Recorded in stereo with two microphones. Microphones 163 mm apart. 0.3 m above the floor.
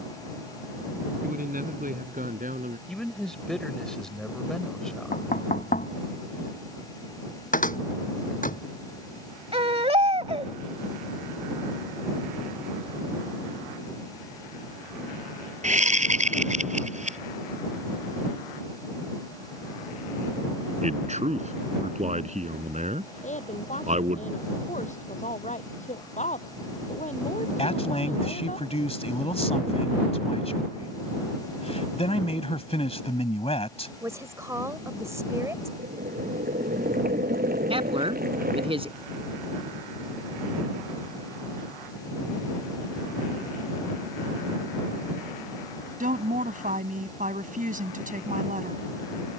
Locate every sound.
1.2 s a man speaking: 60° right (ahead or behind); by 2.8 s 55° right (ahead or behind)
2.9 s a man speaking: 5° left (ahead or behind)
5.1 s knocking: 60° left (ahead or behind)
7.5 s a cupboard door: 55° left (ahead or behind)
9.5 s a baby crying: 40° right (ahead or behind)
15.6 s a whoosh: 45° right (ahead or behind)
20.8 s a man speaking: 45° right (ahead or behind)
23.2 s a woman speaking: 45° left (ahead or behind)
27.6 s a man speaking: 40° left (ahead or behind)
34.0 s a woman speaking: 20° right (ahead or behind)
35.8 s boiling: 65° right (ahead or behind)
37.7 s a man speaking: 35° right (ahead or behind)
46.0 s a woman speaking: 55° right (ahead or behind)